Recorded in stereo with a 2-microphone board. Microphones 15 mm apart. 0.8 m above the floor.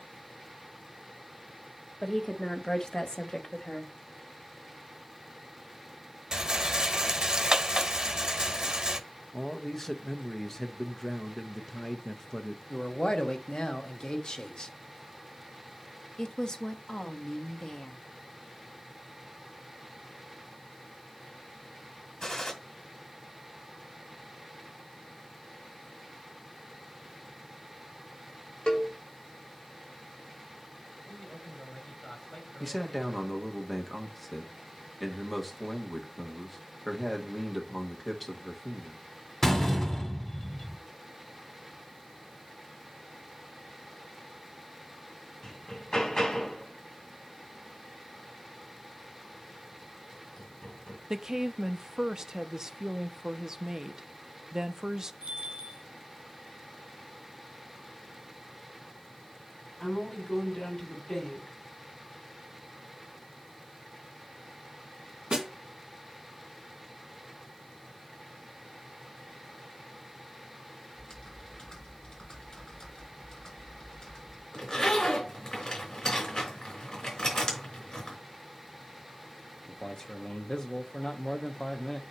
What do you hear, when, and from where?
2.0 s a woman speaking: 15° left (ahead or behind), 1.2 m; by 3.9 s 40° left (ahead or behind), 1.6 m
6.3 s a rattle: 60° right (ahead or behind), 0.8 m
9.3 s a man speaking: 20° left (ahead or behind), 0.8 m
12.7 s a man speaking: 60° left (ahead or behind), 1.0 m
16.2 s a woman speaking: 50° left (ahead or behind), 1.0 m
22.2 s a gunshot: 45° left (ahead or behind), 2.0 m
28.7 s a cowbell: 75° left (ahead or behind), 3 m
31.1 s a man speaking: 60° left (ahead or behind), 3.5 m
32.6 s a man speaking: 5° left (ahead or behind), 1.4 m
39.4 s a door slam: 30° left (ahead or behind), 1.7 m
45.4 s hammering: 45° left (ahead or behind), 3.5 m
51.1 s a woman speaking: 45° right (ahead or behind), 0.5 m
55.2 s a bell: 85° right, 1.3 m
59.8 s a woman speaking: 40° left (ahead or behind), 3 m
65.3 s a snare drum: 45° right (ahead or behind), 2 m
71.0 s typing on a keyboard: 45° left (ahead or behind), 5 m
74.5 s a zipper: 55° left (ahead or behind), 4 m
79.7 s a man speaking: 55° left (ahead or behind), 0.8 m